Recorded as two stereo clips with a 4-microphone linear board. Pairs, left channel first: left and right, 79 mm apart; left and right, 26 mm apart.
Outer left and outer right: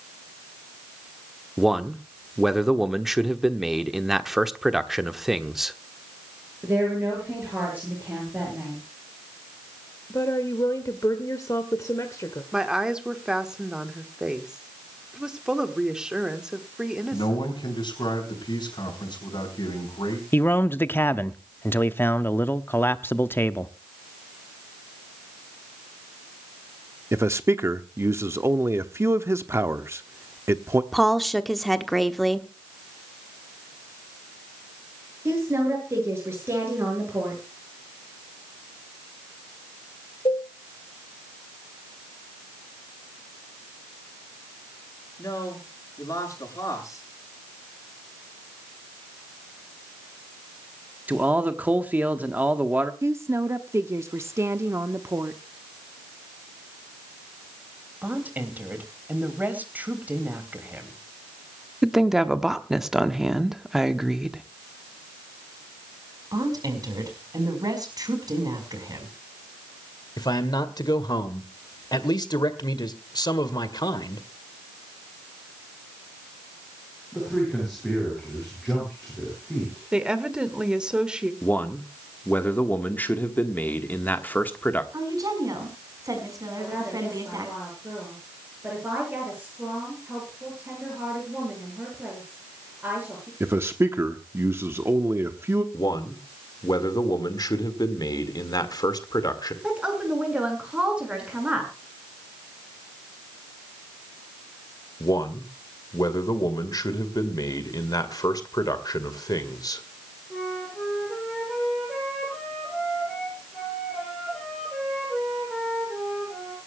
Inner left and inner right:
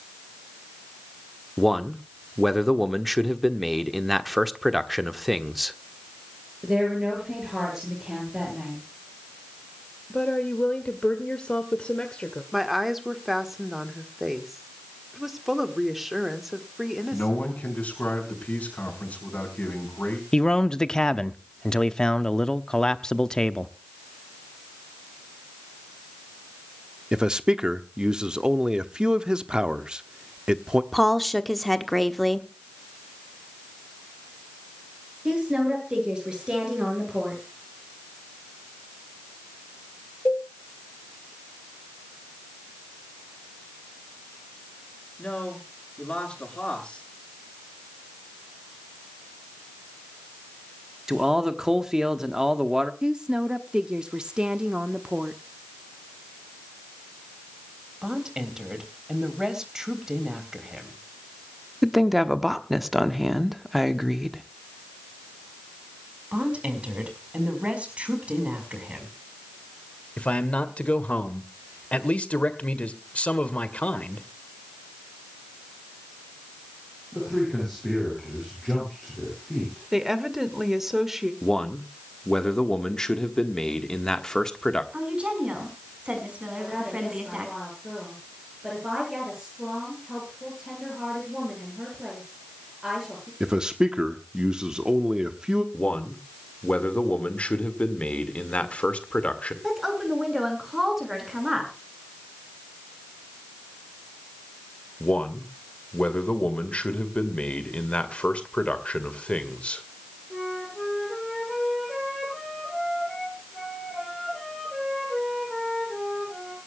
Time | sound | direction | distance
1.6 | a man speaking | 5° right (ahead or behind) | 1.1 m
6.6 | a woman speaking | 20° right (ahead or behind) | 9 m
10.1 | a woman speaking | 40° left (ahead or behind) | 1.5 m
12.5 | a woman speaking | 10° right (ahead or behind) | 1.6 m
17.1 | a man speaking | 60° left (ahead or behind) | 5 m
20.3 | a man speaking | 25° left (ahead or behind) | 0.7 m
27.1 | a man speaking | 30° right (ahead or behind) | 1.0 m
30.9 | a woman speaking | centre (ahead or behind) | 1.1 m
35.2 | a woman speaking | 30° right (ahead or behind) | 9 m
40.2 | a cowbell | 70° left (ahead or behind) | 3 m
45.2 | a man speaking | 40° left (ahead or behind) | 8 m
51.1 | a man speaking | 20° right (ahead or behind) | 1.4 m
53.0 | a woman speaking | 35° right (ahead or behind) | 1.0 m
58.0 | a woman speaking | 20° right (ahead or behind) | 3 m
61.8 | a woman speaking | 5° right (ahead or behind) | 1.1 m
66.3 | a woman speaking | 50° right (ahead or behind) | 5.5 m
70.2 | a man speaking | 55° left (ahead or behind) | 1.7 m
77.1 | a man speaking | 5° left (ahead or behind) | 10 m
79.9 | a woman speaking | 10° right (ahead or behind) | 1.9 m
81.4 | a man speaking | 20° left (ahead or behind) | 1.6 m
84.9 | a woman speaking | 45° right (ahead or behind) | 5.5 m
86.6 | a woman speaking | 20° right (ahead or behind) | 9 m
93.4 | a man speaking | 30° right (ahead or behind) | 1.2 m
95.7 | a man speaking | 55° left (ahead or behind) | 2 m
99.6 | a woman speaking | 15° right (ahead or behind) | 6.5 m
105.0 | a man speaking | 50° left (ahead or behind) | 2 m
110.3 | a flute | 5° right (ahead or behind) | 9.5 m